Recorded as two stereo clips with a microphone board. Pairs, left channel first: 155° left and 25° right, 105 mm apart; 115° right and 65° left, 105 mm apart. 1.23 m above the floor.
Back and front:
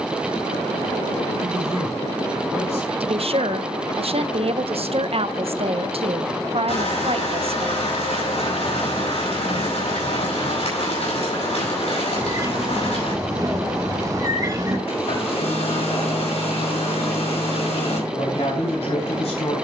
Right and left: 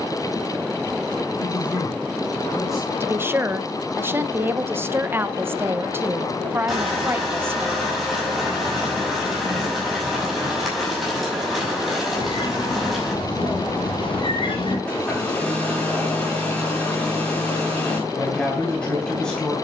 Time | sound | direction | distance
1.4 | a man speaking | 145° left | 6.5 m
3.0 | a woman speaking | straight ahead | 0.8 m
6.7 | crushing | 155° left | 5.5 m
12.1 | a bird | 80° right | 5 m
14.9 | a hair dryer | 170° left | 7.5 m
18.1 | a man speaking | 165° left | 4 m